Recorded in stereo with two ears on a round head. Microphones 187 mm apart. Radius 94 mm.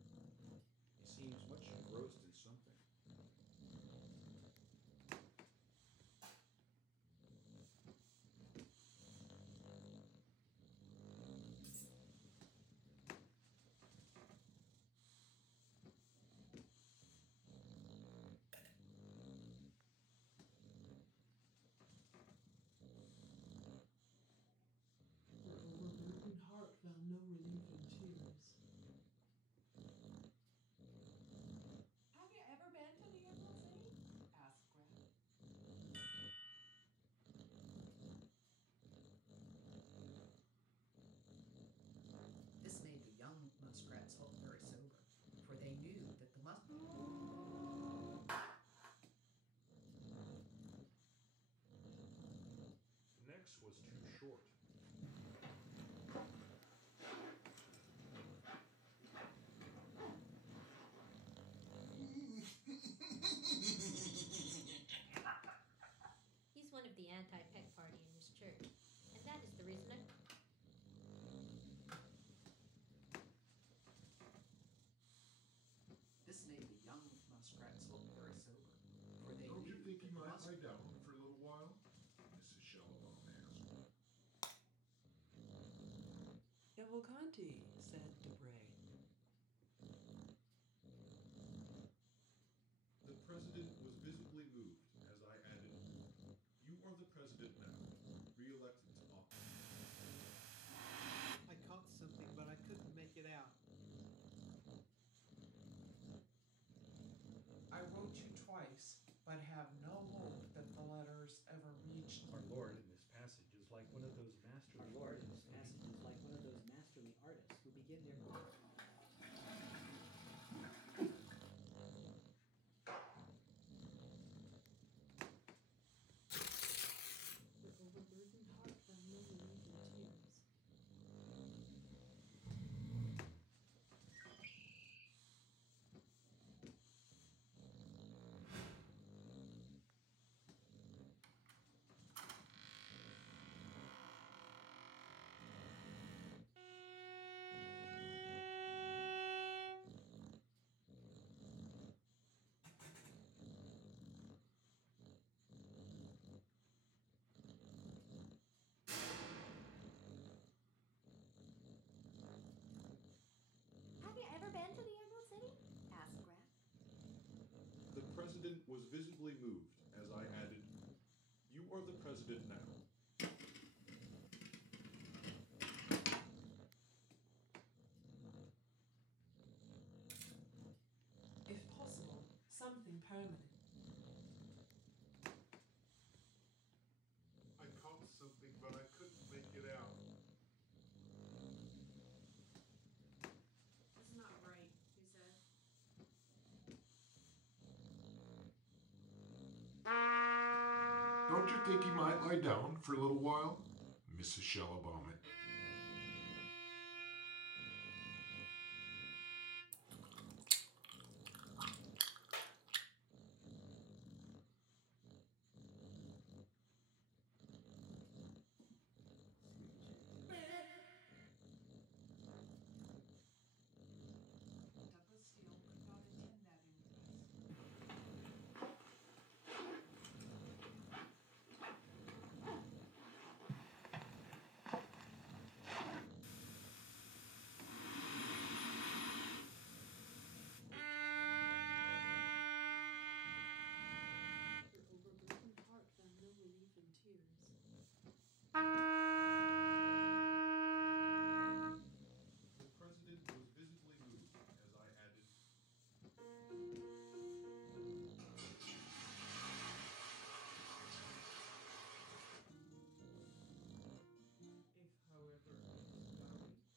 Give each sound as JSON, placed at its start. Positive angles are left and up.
{"t": 1.0, "sound": "a man speaking", "side_deg": -30, "distance_m": 0.9}
{"t": 6.2, "sound": "dishes clattering", "side_deg": -25, "distance_m": 2.5}
{"t": 11.6, "sound": "cutlery clinking", "side_deg": -10, "distance_m": 3.0}
{"t": 18.5, "sound": "a dropped coin", "side_deg": -75, "distance_m": 2.5}
{"t": 25.4, "sound": "a woman speaking", "side_deg": 35, "distance_m": 3.5}
{"t": 32.1, "sound": "a woman speaking", "side_deg": -35, "distance_m": 3.0}
{"t": 35.9, "sound": "a chime", "side_deg": 5, "distance_m": 0.8}
{"t": 42.6, "sound": "a woman speaking", "side_deg": -70, "distance_m": 2.5}
{"t": 46.7, "sound": "singing", "side_deg": 20, "distance_m": 2.5}
{"t": 48.3, "sound": "a clap", "side_deg": -5, "distance_m": 1.6}
{"t": 53.2, "sound": "a man speaking", "side_deg": -5, "distance_m": 1.1}
{"t": 55.0, "sound": "a zipper", "side_deg": 20, "distance_m": 2.0}
{"t": 61.7, "sound": "laughter", "side_deg": -60, "distance_m": 3.0}
{"t": 66.5, "sound": "a woman speaking", "side_deg": -35, "distance_m": 1.4}
{"t": 70.1, "sound": "a microwave", "side_deg": -5, "distance_m": 1.3}
{"t": 76.3, "sound": "a woman speaking", "side_deg": -5, "distance_m": 3.0}
{"t": 79.5, "sound": "a man speaking", "side_deg": 0, "distance_m": 4.0}
{"t": 84.4, "sound": "breaking glass", "side_deg": 20, "distance_m": 0.6}
{"t": 86.8, "sound": "a woman speaking", "side_deg": -35, "distance_m": 1.1}
{"t": 93.0, "sound": "a man speaking", "side_deg": 50, "distance_m": 2.5}
{"t": 99.3, "sound": "breathing", "side_deg": -75, "distance_m": 0.6}
{"t": 101.5, "sound": "a man speaking", "side_deg": -30, "distance_m": 1.2}
{"t": 107.7, "sound": "a woman speaking", "side_deg": -55, "distance_m": 3.0}
{"t": 112.3, "sound": "a man speaking", "side_deg": -5, "distance_m": 2.0}
{"t": 114.8, "sound": "a man speaking", "side_deg": 25, "distance_m": 1.1}
{"t": 118.2, "sound": "a toilet flushing", "side_deg": 20, "distance_m": 1.3}
{"t": 120.5, "sound": "a whoosh", "side_deg": -10, "distance_m": 0.6}
{"t": 122.9, "sound": "a gunshot", "side_deg": 50, "distance_m": 3.0}
{"t": 126.3, "sound": "tearing paper", "side_deg": 50, "distance_m": 0.6}
{"t": 127.6, "sound": "a woman speaking", "side_deg": -35, "distance_m": 1.2}
{"t": 131.9, "sound": "snoring", "side_deg": 25, "distance_m": 1.8}
{"t": 134.1, "sound": "a bird", "side_deg": -10, "distance_m": 1.3}
{"t": 138.3, "sound": "a whoosh", "side_deg": -60, "distance_m": 3.0}
{"t": 141.2, "sound": "a squeak", "side_deg": -60, "distance_m": 0.6}
{"t": 146.6, "sound": "a violin", "side_deg": -35, "distance_m": 0.6}
{"t": 152.6, "sound": "an explosion", "side_deg": 25, "distance_m": 4.0}
{"t": 158.9, "sound": "a door slam", "side_deg": -60, "distance_m": 3.5}
{"t": 164.0, "sound": "a woman speaking", "side_deg": 10, "distance_m": 1.1}
{"t": 167.9, "sound": "a man speaking", "side_deg": 15, "distance_m": 1.0}
{"t": 173.2, "sound": "a thud", "side_deg": 65, "distance_m": 0.8}
{"t": 180.1, "sound": "a camera shutter", "side_deg": -60, "distance_m": 2.0}
{"t": 181.5, "sound": "a woman speaking", "side_deg": 20, "distance_m": 3.5}
{"t": 187.6, "sound": "a man speaking", "side_deg": 10, "distance_m": 4.5}
{"t": 193.9, "sound": "a woman speaking", "side_deg": 5, "distance_m": 4.5}
{"t": 199.8, "sound": "a trumpet", "side_deg": 60, "distance_m": 0.6}
{"t": 201.3, "sound": "a man speaking", "side_deg": -10, "distance_m": 3.0}
{"t": 205.2, "sound": "a violin", "side_deg": -60, "distance_m": 1.5}
{"t": 209.7, "sound": "chewing", "side_deg": -25, "distance_m": 0.7}
{"t": 212.3, "sound": "a clap", "side_deg": 55, "distance_m": 1.7}
{"t": 218.6, "sound": "a squeak", "side_deg": 30, "distance_m": 2.0}
{"t": 220.3, "sound": "singing", "side_deg": -60, "distance_m": 1.8}
{"t": 224.9, "sound": "a woman speaking", "side_deg": 5, "distance_m": 4.5}
{"t": 227.5, "sound": "a zipper", "side_deg": 10, "distance_m": 1.4}
{"t": 233.5, "sound": "a zipper", "side_deg": 0, "distance_m": 0.6}
{"t": 236.2, "sound": "breathing", "side_deg": 65, "distance_m": 0.9}
{"t": 240.7, "sound": "a violin", "side_deg": -55, "distance_m": 0.5}
{"t": 244.7, "sound": "a woman speaking", "side_deg": -40, "distance_m": 1.4}
{"t": 248.5, "sound": "a trumpet", "side_deg": -15, "distance_m": 0.7}
{"t": 252.5, "sound": "a man speaking", "side_deg": 15, "distance_m": 2.5}
{"t": 256.2, "sound": "a piano", "side_deg": -5, "distance_m": 3.0}
{"t": 258.2, "sound": "a toilet flushing", "side_deg": -55, "distance_m": 3.0}
{"t": 262.5, "sound": "a guitar", "side_deg": 30, "distance_m": 3.5}
{"t": 264.7, "sound": "a woman speaking", "side_deg": 30, "distance_m": 4.0}